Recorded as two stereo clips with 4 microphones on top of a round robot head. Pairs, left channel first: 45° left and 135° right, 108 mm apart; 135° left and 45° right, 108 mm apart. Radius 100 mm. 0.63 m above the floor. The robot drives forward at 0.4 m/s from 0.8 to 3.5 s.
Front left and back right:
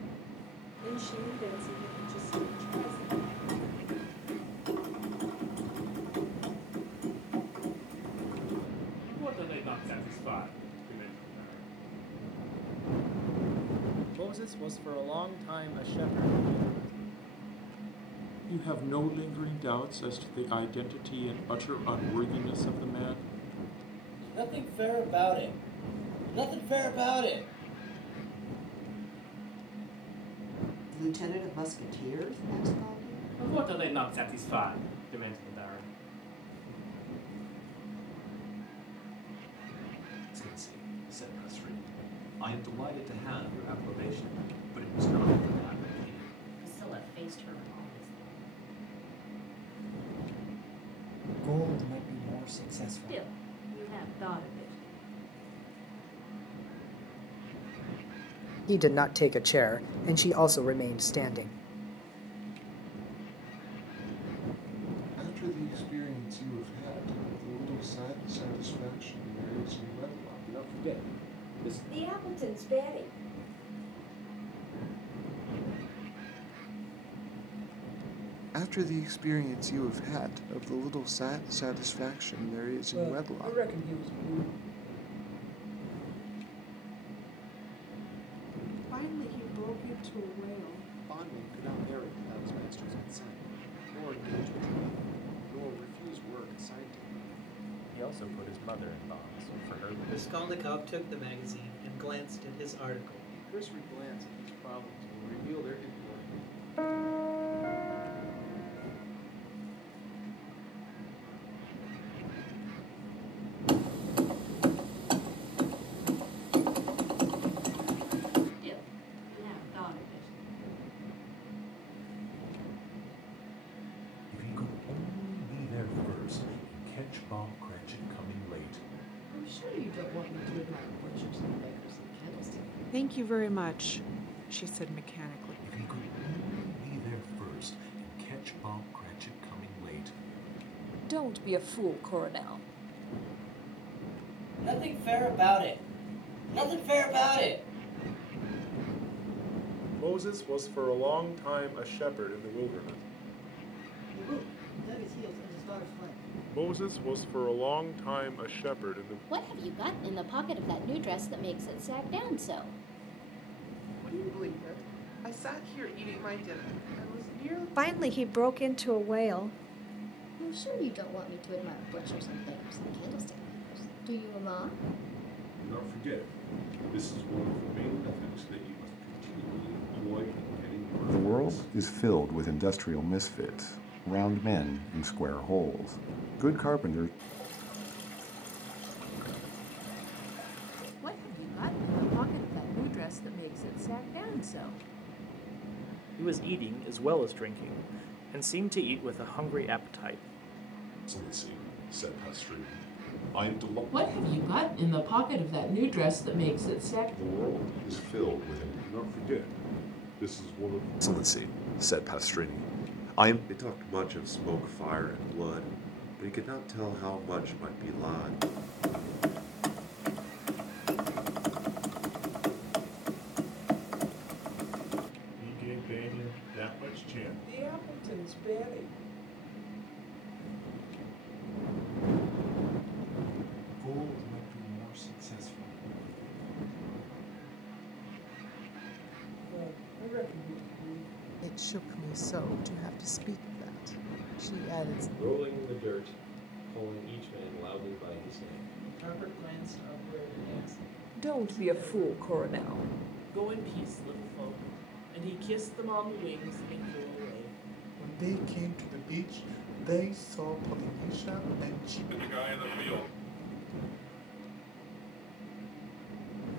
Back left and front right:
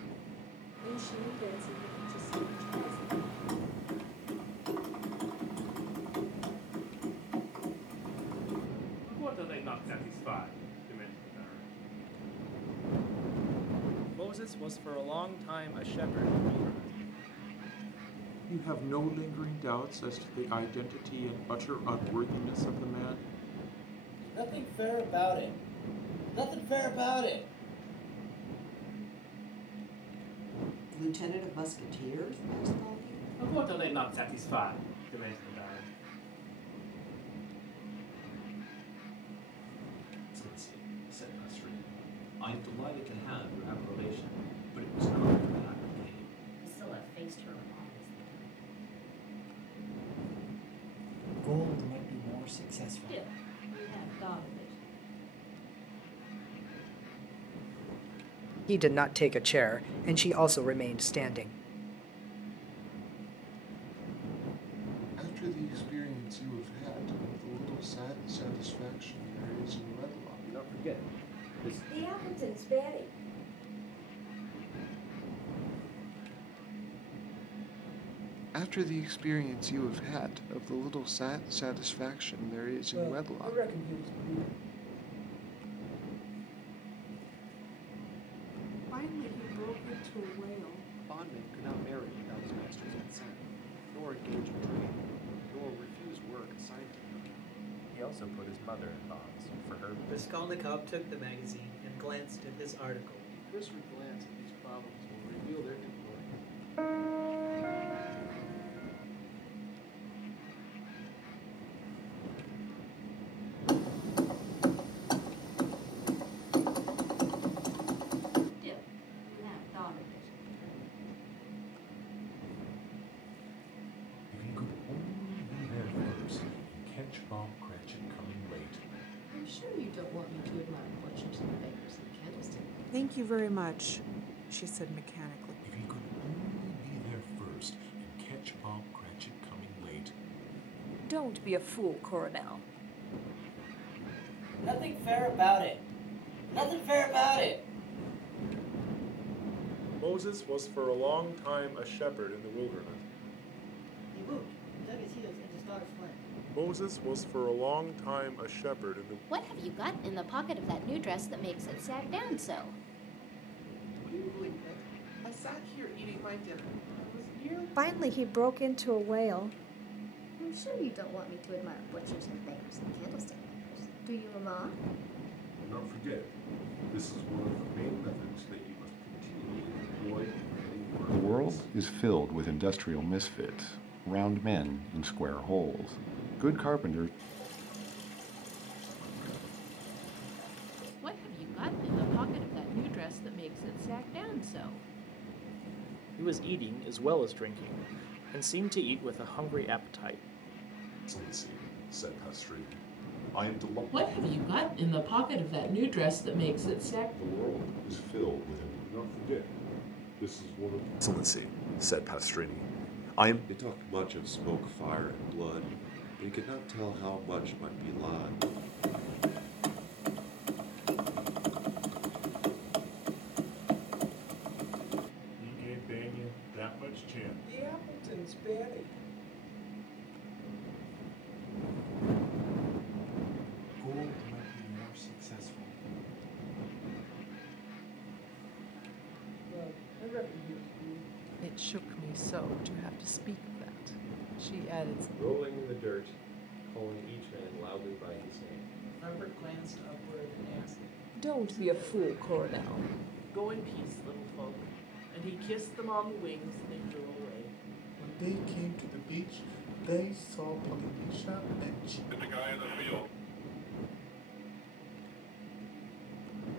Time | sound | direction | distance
0.8 | a woman speaking | 110° right | 7.5 m
2.3 | keys jangling | 135° right | 4.5 m
9.1 | a man speaking | 150° right | 2 m
14.1 | a man speaking | 145° right | 1.0 m
18.5 | a woman speaking | 80° left | 1.4 m
24.2 | a man speaking | 175° right | 3.5 m
30.9 | a woman speaking | 80° right | 2 m
33.4 | a man speaking | 175° right | 4 m
40.3 | a man speaking | 165° left | 4.5 m
46.6 | a woman speaking | 115° right | 8 m
51.4 | a man speaking | 80° right | 3.5 m
53.1 | a woman speaking | 155° left | 2 m
58.7 | a man speaking | 55° left | 0.6 m
65.2 | a man speaking | 130° right | 5.5 m
70.5 | a man speaking | 150° right | 1.1 m
71.9 | a woman speaking | 110° right | 3.5 m
78.5 | a man speaking | 115° right | 0.7 m
82.9 | a woman speaking | 95° right | 3 m
88.9 | a woman speaking | 90° left | 1.8 m
91.0 | a man speaking | 120° right | 1.8 m
97.9 | a man speaking | 90° left | 1.2 m
100.1 | a man speaking | 110° right | 3 m
103.3 | a man speaking | 125° left | 1.7 m
106.8 | a piano | 30° left | 1.0 m
113.7 | keys jangling | 175° right | 1.0 m
118.6 | a woman speaking | 105° right | 5 m
124.3 | a man speaking | 110° left | 2.0 m
129.3 | a woman speaking | 90° right | 6 m
132.9 | a woman speaking | 20° right | 0.5 m
135.6 | a man speaking | 80° right | 2.5 m
141.0 | a woman speaking | 110° right | 0.7 m
144.6 | a man speaking | 120° right | 7.5 m
149.9 | a man speaking | 95° right | 1.4 m
154.1 | a man speaking | 85° right | 5 m
156.5 | a man speaking | 15° right | 0.5 m
159.3 | a woman speaking | 135° right | 1.7 m
164.0 | a woman speaking | 145° left | 3 m
167.8 | a woman speaking | 40° right | 0.7 m
170.4 | a woman speaking | 75° left | 1.5 m
175.6 | a man speaking | 120° right | 8 m
181.1 | a man speaking | 20° left | 0.8 m
187.2 | dripping | 125° left | 2.5 m
191.0 | a woman speaking | 20° left | 1.1 m
196.2 | a man speaking | 75° right | 0.6 m
201.1 | a man speaking | 175° right | 2.5 m
203.9 | a woman speaking | 85° right | 5 m
207.2 | a man speaking | 135° left | 3 m
208.8 | a man speaking | 130° left | 1.5 m
211.0 | a man speaking | 90° left | 0.7 m
213.5 | a man speaking | 70° right | 2 m
218.4 | keys jangling | 45° right | 0.6 m
225.4 | a man speaking | 115° right | 6.5 m
227.5 | a woman speaking | 90° right | 3.5 m
233.8 | a man speaking | 120° right | 5 m
239.5 | a woman speaking | 130° right | 2.5 m
241.4 | a woman speaking | 20° left | 0.6 m
245.2 | a man speaking | 115° right | 2.5 m
249.0 | a woman speaking | 135° right | 5 m
251.2 | a woman speaking | 70° right | 0.8 m
253.3 | a woman speaking | 145° right | 2 m
258.0 | a man speaking | 175° left | 3 m
262.1 | a man speaking | 100° right | 7 m